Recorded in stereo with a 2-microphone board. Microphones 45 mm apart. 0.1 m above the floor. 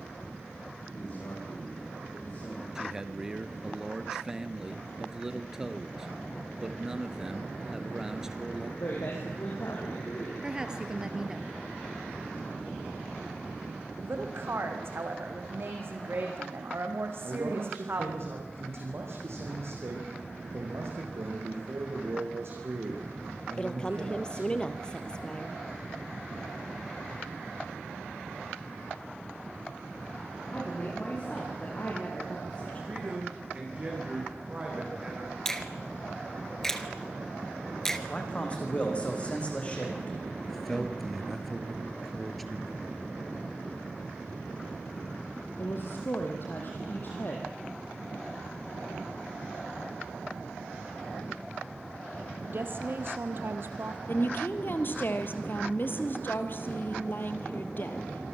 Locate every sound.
0.9 s a man speaking: 50° left (ahead or behind), 7 m
2.8 s a man speaking: 10° right (ahead or behind), 1.6 m
8.8 s a man speaking: 75° left (ahead or behind), 5.5 m
10.4 s a woman speaking: 15° right (ahead or behind), 2 m
14.0 s a woman speaking: 55° right (ahead or behind), 5.5 m
17.2 s a man speaking: 60° right (ahead or behind), 5.5 m
23.6 s a woman speaking: 20° left (ahead or behind), 2 m
30.5 s a woman speaking: 30° left (ahead or behind), 7 m
32.9 s a man speaking: 25° right (ahead or behind), 7.5 m
35.5 s a finger snap: 10° left (ahead or behind), 1.7 m
38.1 s a man speaking: 25° left (ahead or behind), 6 m
40.4 s a man speaking: 5° left (ahead or behind), 2 m
45.6 s a woman speaking: 45° left (ahead or behind), 3.5 m
52.5 s a woman speaking: 50° right (ahead or behind), 2.5 m
54.1 s a woman speaking: 45° left (ahead or behind), 2.5 m